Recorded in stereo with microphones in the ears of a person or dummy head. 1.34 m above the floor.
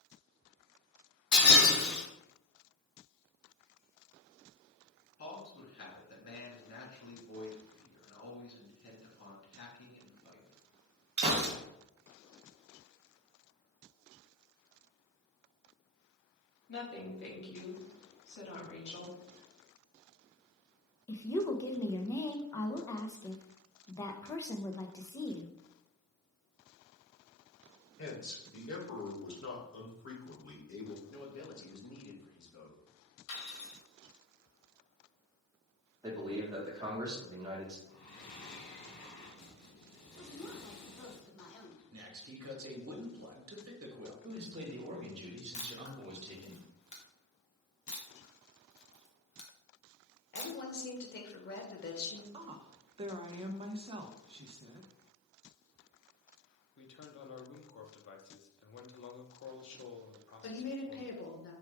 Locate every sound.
1.3 s breaking glass: 65° left (ahead or behind), 2.5 m
5.2 s a man speaking: 55° left (ahead or behind), 2.5 m
11.2 s a gunshot: 30° right (ahead or behind), 0.9 m
16.7 s a woman speaking: 60° left (ahead or behind), 2.5 m
21.1 s a woman speaking: 20° left (ahead or behind), 0.5 m
28.0 s a man speaking: 65° left (ahead or behind), 1.6 m
31.1 s a man speaking: 85° left, 1.0 m
33.3 s cutlery clinking: 60° left (ahead or behind), 2.5 m
36.0 s a man speaking: 20° right (ahead or behind), 1.0 m
37.9 s breathing: 50° left (ahead or behind), 2.5 m
40.2 s a woman speaking: 80° left, 2 m
41.9 s a man speaking: 70° right (ahead or behind), 1.1 m
44.2 s a man speaking: 30° right (ahead or behind), 1.2 m
45.5 s a camera shutter: 35° left (ahead or behind), 0.7 m
50.3 s a woman speaking: 50° left (ahead or behind), 1.3 m
52.3 s a woman speaking: 25° right (ahead or behind), 0.5 m
56.8 s a man speaking: 65° left (ahead or behind), 0.8 m
60.4 s a woman speaking: 55° left (ahead or behind), 1.4 m